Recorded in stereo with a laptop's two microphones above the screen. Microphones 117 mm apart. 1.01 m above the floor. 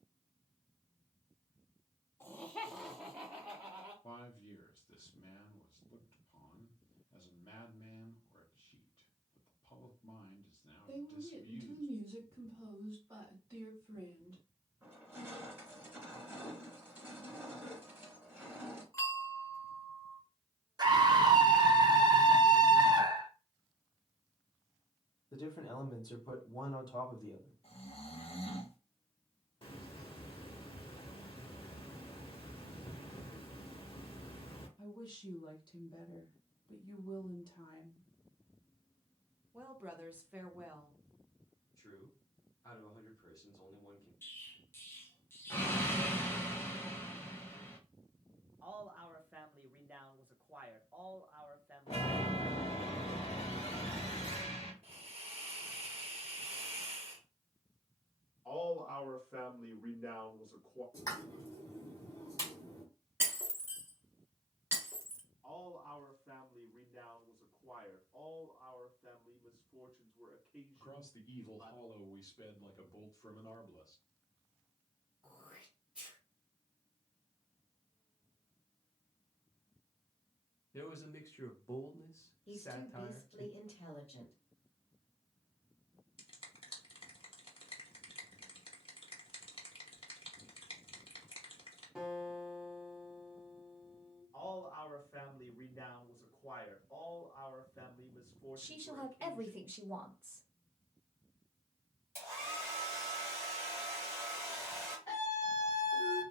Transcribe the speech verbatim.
Five years this man was looked upon as a madman or a cheat, but the public mind is now they disabused. They were getting to music composed by a dear friend. The different elements are put one on top of the other. I wish you liked him better, but you will in time. Well, brothers, farewell. True. Out of a hundred persons, only one can... All our family renown was acquired. All our family... All our family renown was acquired. All our family renown was acquired. All our family misfortunes were occasioned. Across the evil hollow we sped like a bolt from an arbalist. There was a mixture of boldness, He's satire... He's too beastly intelligent. All our family renown was acquired. All our family misfortunes. She shall have everything she wants.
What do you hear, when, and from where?
2.2 s laughter: 20° left (ahead or behind), 0.7 m; by 3.9 s 30° right (ahead or behind), 1.0 m
4.0 s a man speaking: 45° left (ahead or behind), 0.7 m
10.9 s a woman speaking: 25° right (ahead or behind), 1.7 m
14.8 s crushing: 15° right (ahead or behind), 1.7 m
18.9 s a bell: 25° left (ahead or behind), 0.7 m
20.8 s a scream: 40° right (ahead or behind), 0.9 m
25.3 s a man speaking: 35° left (ahead or behind), 1.0 m
27.6 s snoring: 60° left (ahead or behind), 0.6 m
29.6 s a hiss: 45° left (ahead or behind), 0.9 m
34.8 s a woman speaking: 40° left (ahead or behind), 1.2 m
39.5 s a woman speaking: 15° right (ahead or behind), 0.6 m
41.8 s a man speaking: 30° left (ahead or behind), 1.1 m
44.2 s an explosion: 20° left (ahead or behind), 0.8 m
48.6 s a man speaking: 15° right (ahead or behind), 0.5 m
51.9 s a chime: 65° left (ahead or behind), 1.2 m
54.8 s a hiss: 60° right (ahead or behind), 0.9 m
58.5 s a man speaking: 10° right (ahead or behind), 1.5 m
60.9 s a pop: 30° left (ahead or behind), 1.0 m
63.2 s breaking glass: 20° right (ahead or behind), 1.1 m
65.4 s a man speaking: 5° right (ahead or behind), 1.8 m
70.8 s a man speaking: 30° left (ahead or behind), 1.0 m
75.2 s throat clearing: 10° right (ahead or behind), 1.6 m
80.7 s a man speaking: 25° left (ahead or behind), 0.6 m
82.5 s a woman speaking: 60° left (ahead or behind), 1.1 m
86.2 s a finger snap: 55° left (ahead or behind), 1.1 m
92.0 s a guitar: 5° right (ahead or behind), 1.3 m
94.3 s a man speaking: 25° left (ahead or behind), 1.8 m
98.6 s a woman speaking: 15° right (ahead or behind), 0.7 m
102.2 s a hair dryer: 20° right (ahead or behind), 1.3 m
105.1 s a scream: 30° left (ahead or behind), 1.6 m